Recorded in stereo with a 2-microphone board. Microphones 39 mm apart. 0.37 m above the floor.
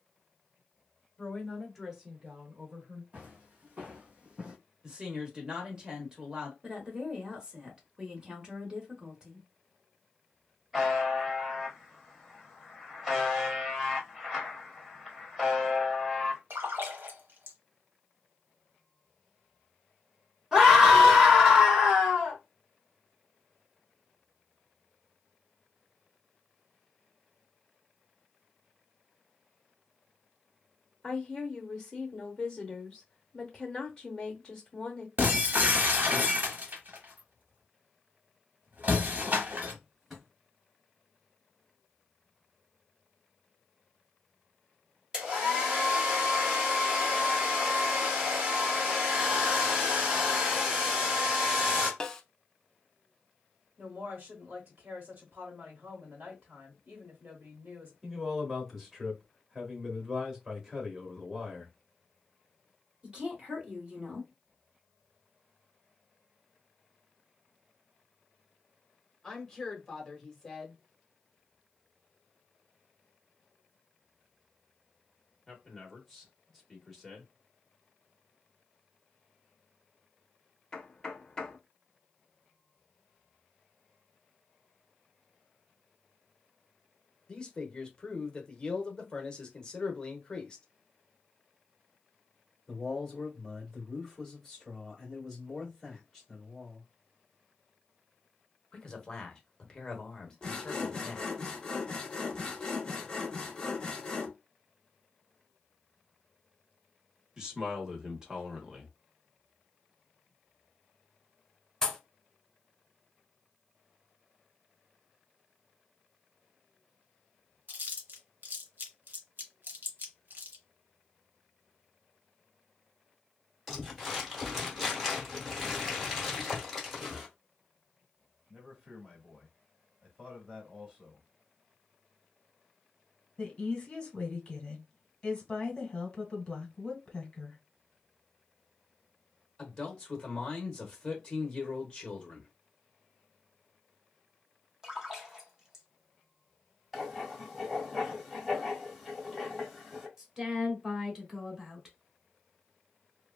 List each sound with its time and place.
1.2 s a woman speaking: 30° left (ahead or behind), 0.9 m; by 3.0 s 50° right (ahead or behind), 1.3 m
3.1 s footsteps: 40° right (ahead or behind), 1.4 m; by 4.6 s 25° right (ahead or behind), 0.7 m
4.8 s a woman speaking: 25° right (ahead or behind), 1.2 m
6.6 s a woman speaking: 25° right (ahead or behind), 1.1 m
10.7 s a buzzer: 5° right (ahead or behind), 1.1 m
16.5 s a splash: 70° right (ahead or behind), 0.7 m
20.5 s a scream: 15° right (ahead or behind), 1.7 m
31.0 s a woman speaking: 15° left (ahead or behind), 0.9 m
35.2 s breaking glass: 50° right (ahead or behind), 0.8 m
39.7 s a drawer: 10° right (ahead or behind), 1.3 m
45.1 s a hair dryer: 20° right (ahead or behind), 1.4 m
52.0 s a snare drum: 15° left (ahead or behind), 0.5 m
53.8 s a woman speaking: 45° right (ahead or behind), 1.3 m
58.0 s a man speaking: 10° right (ahead or behind), 1.1 m
63.0 s a woman speaking: 30° right (ahead or behind), 1.6 m
69.2 s a woman speaking: 10° left (ahead or behind), 1.2 m
75.5 s a man speaking: centre (ahead or behind), 1.1 m
80.7 s knocking: 15° left (ahead or behind), 0.7 m
87.3 s a man speaking: 25° left (ahead or behind), 0.8 m
92.7 s a man speaking: 5° left (ahead or behind), 1.5 m
98.7 s a man speaking: 20° left (ahead or behind), 0.9 m
100.4 s sawing: 20° left (ahead or behind), 0.7 m
107.4 s a man speaking: 20° right (ahead or behind), 0.9 m
111.8 s a pop: 15° left (ahead or behind), 0.9 m
117.7 s chewing: 55° right (ahead or behind), 0.7 m
123.7 s crumpling: 5° right (ahead or behind), 1.2 m
128.5 s a man speaking: 20° right (ahead or behind), 1.2 m
133.4 s a woman speaking: 25° left (ahead or behind), 1.5 m
139.6 s a man speaking: 20° left (ahead or behind), 0.9 m
144.8 s a splash: 15° right (ahead or behind), 1.0 m
146.9 s writing: 10° right (ahead or behind), 1.1 m
150.2 s a woman speaking: 15° right (ahead or behind), 1.3 m